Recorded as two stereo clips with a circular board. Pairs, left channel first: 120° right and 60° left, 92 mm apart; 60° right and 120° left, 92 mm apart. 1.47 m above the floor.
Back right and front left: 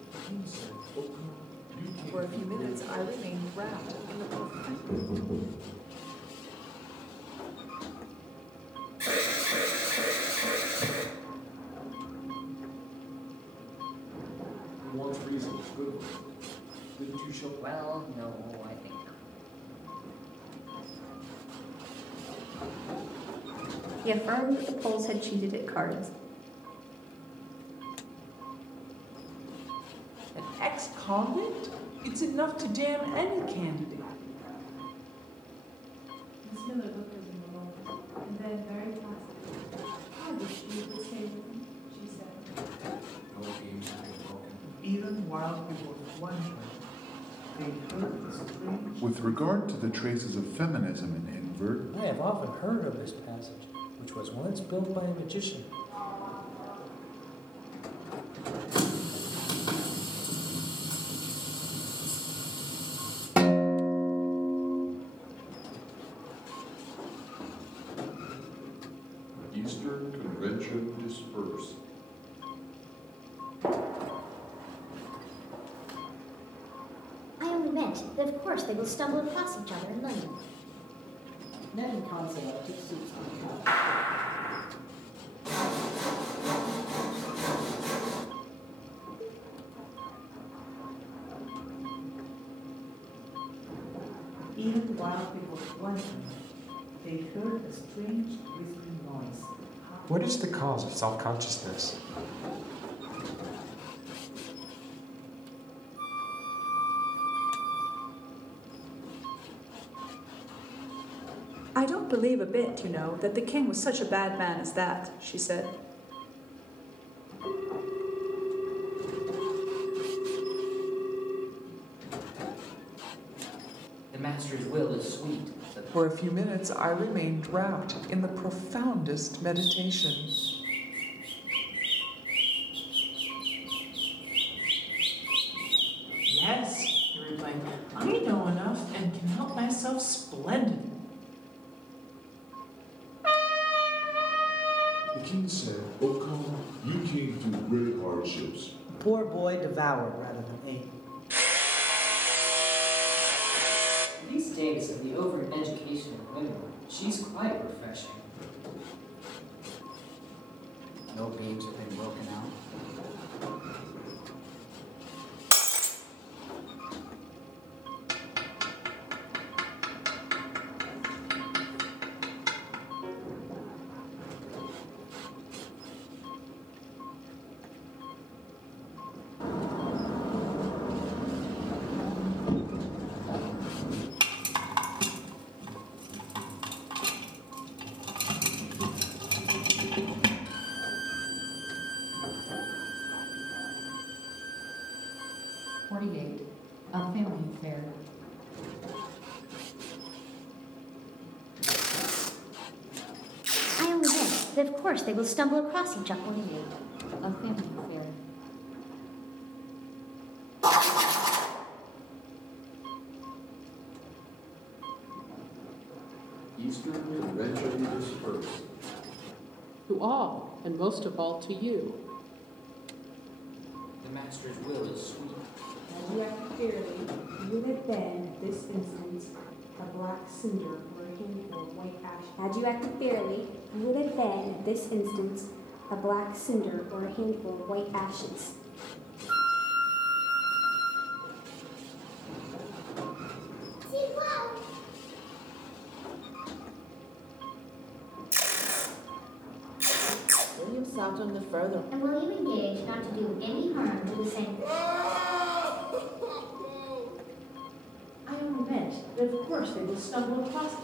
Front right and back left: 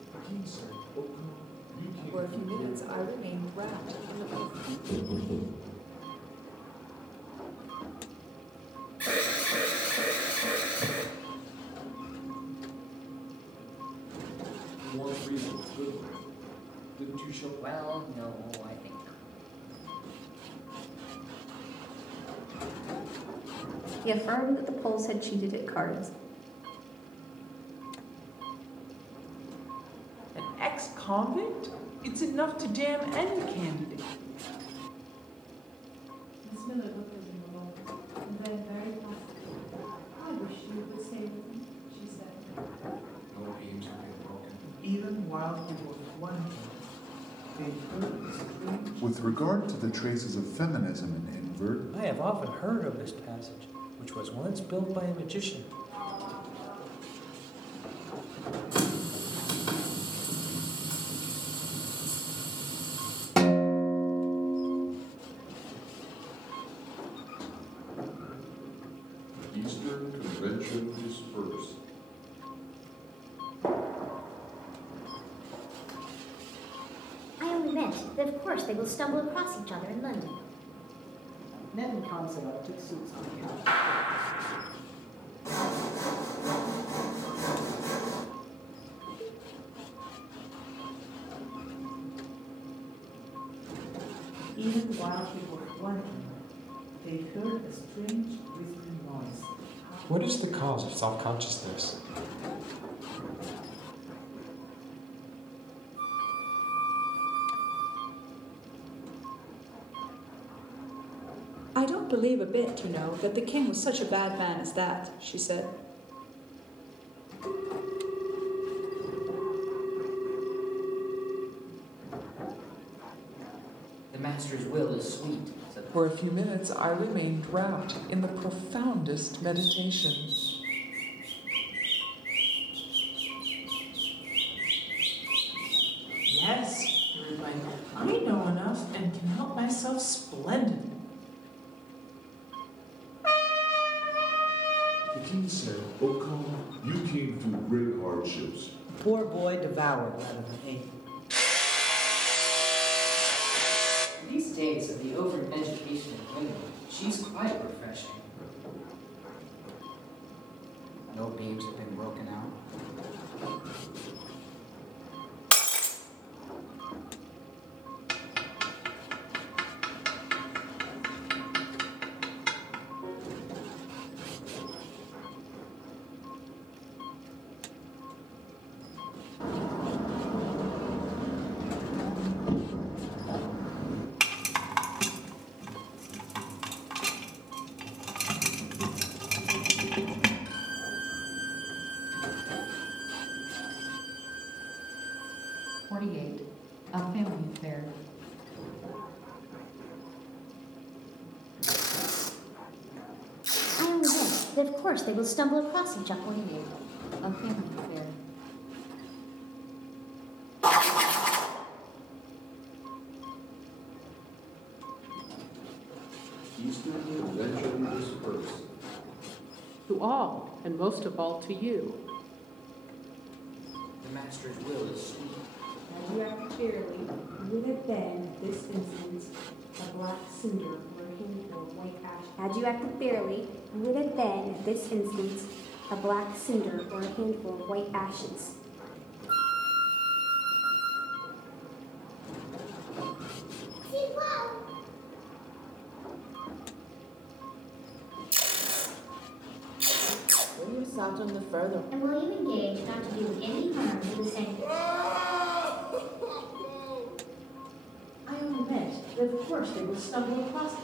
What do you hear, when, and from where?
0.1 s a man speaking: 50° right, 0.8 m
2.1 s a woman speaking: 120° left, 0.7 m
4.9 s knocking: 35° right, 2.5 m
9.0 s an alarm: 5° left, 1.4 m
10.8 s a whoosh: 90° left, 0.6 m
14.8 s a man speaking: 65° right, 1.6 m
17.6 s a man speaking: straight ahead, 1.5 m
24.0 s a woman speaking: straight ahead, 0.8 m
30.4 s a woman speaking: 15° left, 1.0 m
36.4 s a woman speaking: 35° right, 1.2 m
43.3 s a man speaking: 50° right, 3 m
44.6 s a man speaking: 45° right, 2.5 m
49.0 s a man speaking: 10° right, 0.8 m
51.9 s a man speaking: 145° right, 0.8 m
55.9 s a sliding door: 40° right, 3.5 m
58.7 s a running tap: 85° right, 3 m
63.4 s a guitar: 20° left, 1.1 m
69.5 s a man speaking: 30° right, 2 m
73.6 s a gunshot: 5° right, 1.5 m
77.4 s a woman speaking: 15° left, 1.0 m
81.7 s a man speaking: 125° right, 1.6 m
83.7 s a gunshot: 60° right, 1.3 m
85.5 s sawing: 30° right, 0.7 m
89.2 s a cowbell: 10° left, 1.1 m
94.4 s a man speaking: 40° right, 1.7 m
100.1 s a man speaking: 115° left, 0.8 m
106.0 s a flute: 70° right, 1.6 m
111.8 s a woman speaking: 125° left, 0.7 m
117.5 s a ringtone: 25° right, 1.6 m
124.1 s a man speaking: 15° right, 3 m
125.9 s a woman speaking: 105° left, 0.7 m
129.6 s a bird: 110° right, 3 m
136.3 s a woman speaking: 15° right, 1.9 m
143.2 s a trumpet: 10° right, 1.0 m
145.1 s a man speaking: 115° right, 2.5 m
148.9 s a man speaking: 75° right, 0.8 m
151.3 s hammering: 20° left, 0.5 m
154.2 s a man speaking: 85° right, 3 m
161.1 s a man speaking: 75° right, 1.2 m
165.5 s breaking glass: 15° left, 0.9 m
168.1 s ticking: 20° left, 0.8 m
173.0 s a piano: 30° right, 1.3 m
179.4 s a door slam: 95° right, 1.1 m
184.2 s a rattle: 35° left, 0.6 m
190.4 s a violin: 100° right, 2 m
195.9 s a woman speaking: 20° left, 1.3 m
201.6 s tape being pulled: 40° right, 0.7 m
203.8 s a woman speaking: 20° right, 0.7 m
206.2 s a woman speaking: 95° right, 0.8 m
210.6 s writing: 15° left, 0.8 m
216.6 s a man speaking: 60° right, 2 m
219.9 s a woman speaking: 50° left, 0.5 m
224.0 s a man speaking: 110° right, 1.5 m
225.9 s a woman speaking: 70° right, 0.9 m
232.4 s a woman speaking: 135° right, 0.6 m
239.3 s a flute: 145° left, 0.6 m
243.8 s a child speaking: 95° right, 3.5 m
248.3 s tape being pulled: 125° left, 0.8 m
250.6 s a woman speaking: 85° left, 0.6 m
251.9 s a woman speaking: 50° right, 3.5 m
254.6 s crying: straight ahead, 1.3 m
258.3 s a woman speaking: 15° right, 1.8 m